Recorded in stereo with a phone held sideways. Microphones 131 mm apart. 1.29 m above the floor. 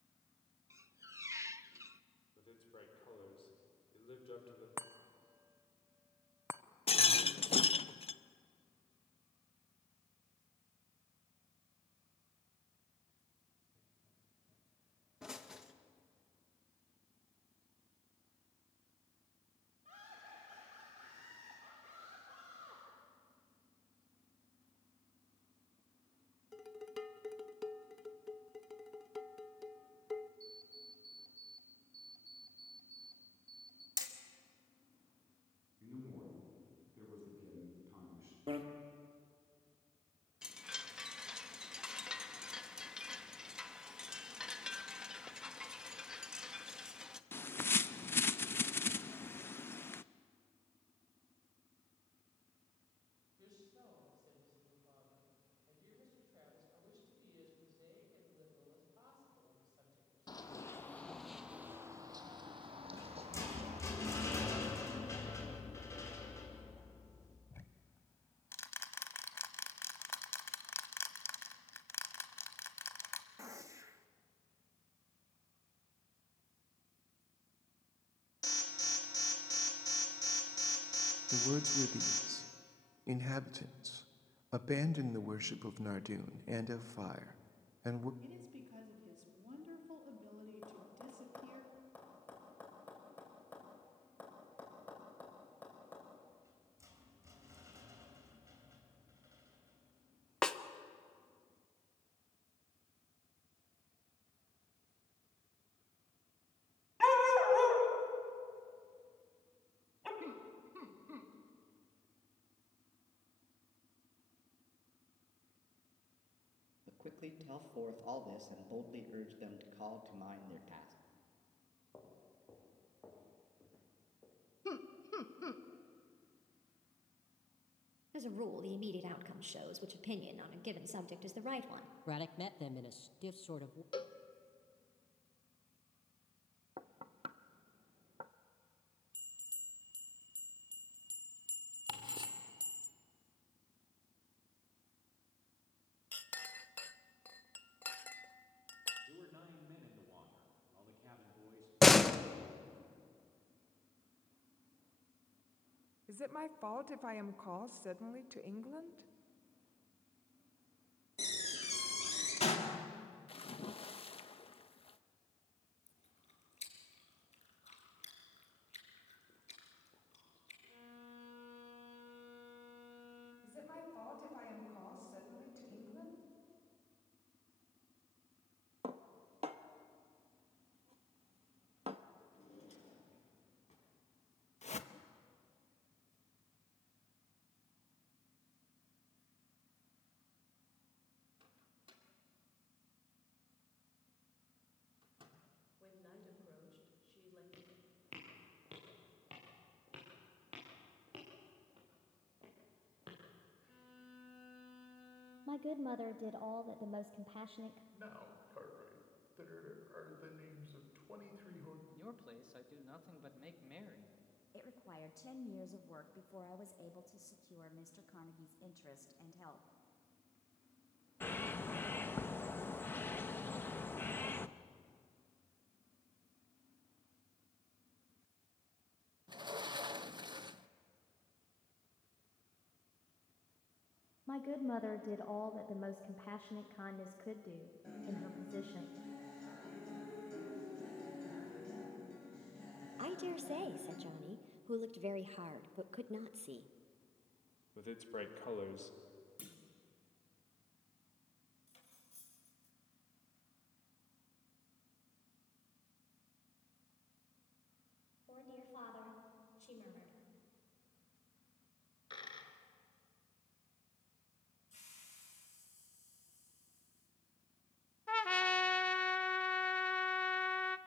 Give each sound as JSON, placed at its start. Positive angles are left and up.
{"t": 0.7, "sound": "a squeak", "side_deg": -25, "distance_m": 0.5}
{"t": 2.4, "sound": "a man speaking", "side_deg": 50, "distance_m": 5.0}
{"t": 4.8, "sound": "a chime", "side_deg": -20, "distance_m": 0.6}
{"t": 6.9, "sound": "a rattle", "side_deg": 55, "distance_m": 0.5}
{"t": 13.8, "sound": "a pop", "side_deg": -5, "distance_m": 1.4}
{"t": 19.9, "sound": "laughter", "side_deg": -85, "distance_m": 4.0}
{"t": 26.5, "sound": "dishes clattering", "side_deg": 0, "distance_m": 0.9}
{"t": 30.4, "sound": "an alarm clock", "side_deg": -30, "distance_m": 1.5}
{"t": 34.0, "sound": "hammering", "side_deg": -35, "distance_m": 2.5}
{"t": 35.8, "sound": "a man speaking", "side_deg": -20, "distance_m": 8.5}
{"t": 38.5, "sound": "a bicycle bell", "side_deg": -45, "distance_m": 2.0}
{"t": 40.4, "sound": "a chime", "side_deg": -5, "distance_m": 0.9}
{"t": 47.3, "sound": "a bird", "side_deg": 20, "distance_m": 0.5}
{"t": 53.4, "sound": "a woman speaking", "side_deg": -30, "distance_m": 7.5}
{"t": 60.3, "sound": "running footsteps", "side_deg": 35, "distance_m": 2.0}
{"t": 62.8, "sound": "a rattle", "side_deg": 25, "distance_m": 4.5}
{"t": 67.5, "sound": "ticking", "side_deg": 20, "distance_m": 1.2}
{"t": 73.4, "sound": "a gunshot", "side_deg": -25, "distance_m": 0.9}
{"t": 78.4, "sound": "an alarm", "side_deg": 30, "distance_m": 4.0}
{"t": 81.3, "sound": "a man speaking", "side_deg": -25, "distance_m": 0.8}
{"t": 88.2, "sound": "a woman speaking", "side_deg": -75, "distance_m": 2.5}
{"t": 90.6, "sound": "tapping", "side_deg": 15, "distance_m": 5.5}
{"t": 96.3, "sound": "a rattle", "side_deg": -25, "distance_m": 3.5}
{"t": 100.4, "sound": "a snare drum", "side_deg": 5, "distance_m": 1.0}
{"t": 107.0, "sound": "a dog barking", "side_deg": 0, "distance_m": 3.5}
{"t": 110.2, "sound": "laughter", "side_deg": -20, "distance_m": 3.0}
{"t": 116.9, "sound": "a man speaking", "side_deg": -75, "distance_m": 2.0}
{"t": 121.9, "sound": "footsteps", "side_deg": 15, "distance_m": 6.5}
{"t": 124.7, "sound": "laughter", "side_deg": 30, "distance_m": 1.5}
{"t": 128.1, "sound": "a woman speaking", "side_deg": -75, "distance_m": 1.3}
{"t": 132.1, "sound": "a man speaking", "side_deg": 50, "distance_m": 0.5}
{"t": 133.9, "sound": "a cowbell", "side_deg": 40, "distance_m": 1.0}
{"t": 136.8, "sound": "knocking", "side_deg": -55, "distance_m": 0.6}
{"t": 139.1, "sound": "a bell", "side_deg": -35, "distance_m": 0.5}
{"t": 141.9, "sound": "ticking", "side_deg": -40, "distance_m": 1.8}
{"t": 146.1, "sound": "a clink", "side_deg": 15, "distance_m": 0.6}
{"t": 149.1, "sound": "a man speaking", "side_deg": -25, "distance_m": 3.0}
{"t": 151.8, "sound": "a door slam", "side_deg": 0, "distance_m": 0.8}
{"t": 156.1, "sound": "a woman speaking", "side_deg": -15, "distance_m": 0.8}
{"t": 161.2, "sound": "a door slam", "side_deg": 60, "distance_m": 1.8}
{"t": 163.3, "sound": "a splash", "side_deg": 50, "distance_m": 0.8}
{"t": 165.9, "sound": "chewing", "side_deg": 65, "distance_m": 3.0}
{"t": 170.6, "sound": "a violin", "side_deg": -80, "distance_m": 3.5}
{"t": 173.4, "sound": "a woman speaking", "side_deg": 20, "distance_m": 9.0}
{"t": 178.8, "sound": "dishes clattering", "side_deg": -55, "distance_m": 0.9}
{"t": 182.3, "sound": "a drawer", "side_deg": 65, "distance_m": 6.5}
{"t": 184.6, "sound": "a whoosh", "side_deg": 65, "distance_m": 1.0}
{"t": 191.4, "sound": "a microwave", "side_deg": -45, "distance_m": 2.5}
{"t": 195.8, "sound": "a woman speaking", "side_deg": 0, "distance_m": 6.5}
{"t": 197.5, "sound": "footsteps", "side_deg": -65, "distance_m": 8.0}
{"t": 203.6, "sound": "a violin", "side_deg": -5, "distance_m": 6.5}
{"t": 205.5, "sound": "a woman speaking", "side_deg": -50, "distance_m": 0.7}
{"t": 207.9, "sound": "a man speaking", "side_deg": -15, "distance_m": 4.5}
{"t": 211.9, "sound": "a man speaking", "side_deg": -10, "distance_m": 1.8}
{"t": 214.5, "sound": "a woman speaking", "side_deg": 25, "distance_m": 1.2}
{"t": 221.2, "sound": "a bird", "side_deg": 20, "distance_m": 0.7}
{"t": 229.3, "sound": "a sliding door", "side_deg": -40, "distance_m": 0.5}
{"t": 234.3, "sound": "a woman speaking", "side_deg": 20, "distance_m": 1.3}
{"t": 237.8, "sound": "a guitar", "side_deg": 10, "distance_m": 10.0}
{"t": 243.0, "sound": "a woman speaking", "side_deg": -60, "distance_m": 1.0}
{"t": 247.8, "sound": "a man speaking", "side_deg": 70, "distance_m": 2.0}
{"t": 249.4, "sound": "a clunk", "side_deg": -15, "distance_m": 2.5}
{"t": 251.7, "sound": "cutlery clinking", "side_deg": 60, "distance_m": 4.0}
{"t": 258.3, "sound": "a woman speaking", "side_deg": 75, "distance_m": 5.0}
{"t": 262.1, "sound": "a dropped coin", "side_deg": 40, "distance_m": 2.0}
{"t": 264.7, "sound": "a hiss", "side_deg": 80, "distance_m": 7.5}
{"t": 268.1, "sound": "a trumpet", "side_deg": 10, "distance_m": 0.8}